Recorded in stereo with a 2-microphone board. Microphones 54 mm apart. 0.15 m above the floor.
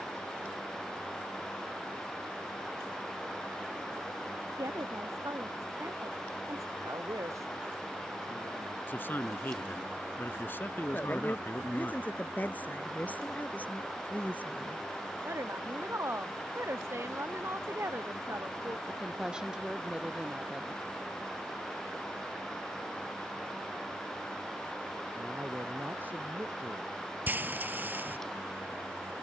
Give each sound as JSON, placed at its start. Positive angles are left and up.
{"t": 4.6, "sound": "a woman speaking", "side_deg": -75}
{"t": 6.8, "sound": "a man speaking", "side_deg": -75}
{"t": 8.9, "sound": "a man speaking", "side_deg": 40}
{"t": 10.9, "sound": "a woman speaking", "side_deg": 35}
{"t": 15.2, "sound": "a woman speaking", "side_deg": -55}
{"t": 18.9, "sound": "a woman speaking", "side_deg": -15}
{"t": 25.1, "sound": "a man speaking", "side_deg": -35}
{"t": 27.3, "sound": "frying", "side_deg": -35}